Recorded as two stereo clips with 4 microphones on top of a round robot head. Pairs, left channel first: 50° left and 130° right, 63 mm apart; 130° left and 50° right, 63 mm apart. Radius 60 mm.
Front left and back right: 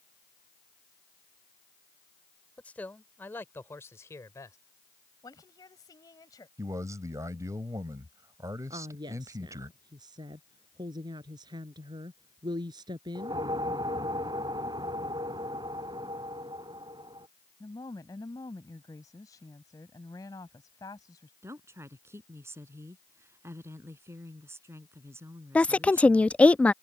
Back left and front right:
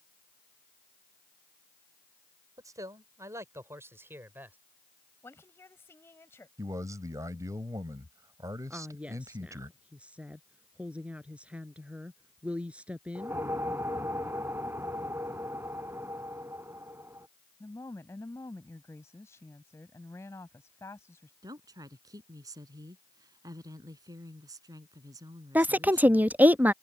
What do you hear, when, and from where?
2.6 s a man speaking: 20° right; by 4.6 s 10° left
5.2 s a woman speaking: 75° left
6.6 s a man speaking: 90° right
8.7 s a woman speaking: 120° right
13.2 s a whoosh: 105° right
17.6 s a woman speaking: 80° left
21.4 s a woman speaking: 80° right
25.6 s a woman speaking: 5° right